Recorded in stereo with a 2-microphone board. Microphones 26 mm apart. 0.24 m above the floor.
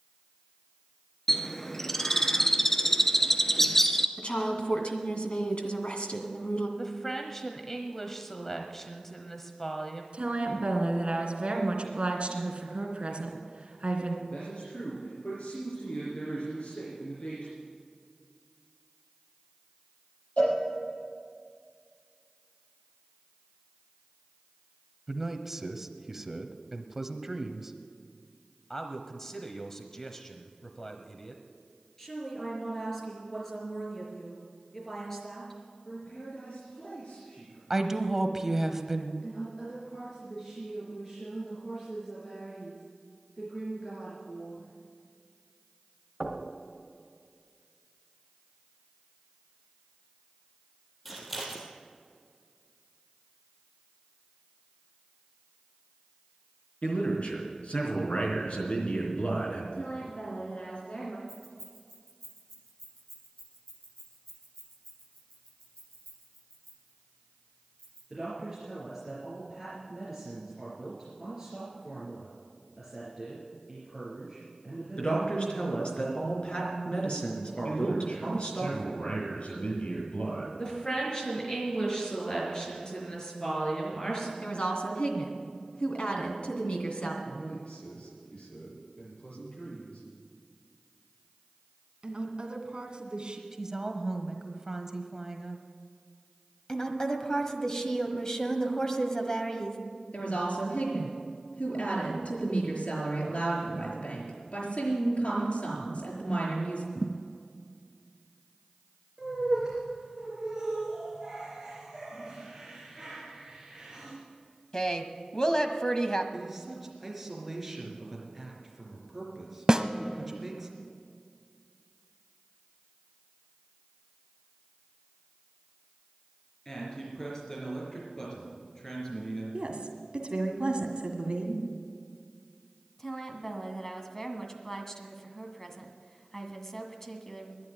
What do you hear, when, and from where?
1.3 s a bird: 20° left (ahead or behind), 0.6 m
4.2 s a woman speaking: 55° left (ahead or behind), 1.9 m
6.8 s a woman speaking: 15° left (ahead or behind), 1.0 m
10.1 s a woman speaking: 55° right (ahead or behind), 2.5 m
14.2 s a man speaking: 65° left (ahead or behind), 4 m
20.4 s a cowbell: 65° left (ahead or behind), 4 m
25.1 s a man speaking: 15° right (ahead or behind), 1.0 m
28.7 s a man speaking: 20° left (ahead or behind), 1.0 m
32.0 s a woman speaking: 15° left (ahead or behind), 4.5 m
35.9 s a man speaking: 60° left (ahead or behind), 4 m
37.7 s a woman speaking: 15° right (ahead or behind), 1.0 m
39.2 s a woman speaking: 20° left (ahead or behind), 3.5 m
46.2 s knocking: 20° right (ahead or behind), 1.7 m
51.0 s scissors: centre (ahead or behind), 3 m
56.8 s a man speaking: 60° left (ahead or behind), 4 m
59.7 s a woman speaking: 55° left (ahead or behind), 2.5 m
61.3 s keys jangling: 50° left (ahead or behind), 7.5 m
68.1 s a woman speaking: centre (ahead or behind), 4 m
75.0 s a woman speaking: 50° left (ahead or behind), 3.5 m
77.6 s a man speaking: 65° left (ahead or behind), 6.5 m
80.6 s a woman speaking: 35° left (ahead or behind), 5 m
84.4 s a woman speaking: 55° left (ahead or behind), 2.5 m
87.2 s a man speaking: 65° left (ahead or behind), 7 m
92.0 s a woman speaking: 45° right (ahead or behind), 2.0 m
93.5 s a woman speaking: 20° right (ahead or behind), 1.2 m
96.7 s a woman speaking: 25° left (ahead or behind), 1.5 m
100.1 s a woman speaking: 70° left (ahead or behind), 5 m
107.0 s a thud: 30° left (ahead or behind), 1.0 m
109.2 s laughter: 15° right (ahead or behind), 4 m
114.7 s a woman speaking: 30° left (ahead or behind), 1.2 m
116.3 s a man speaking: 10° right (ahead or behind), 3.5 m
119.7 s a snare drum: 30° right (ahead or behind), 0.6 m
126.7 s a man speaking: 25° left (ahead or behind), 4 m
129.5 s a woman speaking: 45° right (ahead or behind), 2.0 m
133.0 s a woman speaking: 15° left (ahead or behind), 1.7 m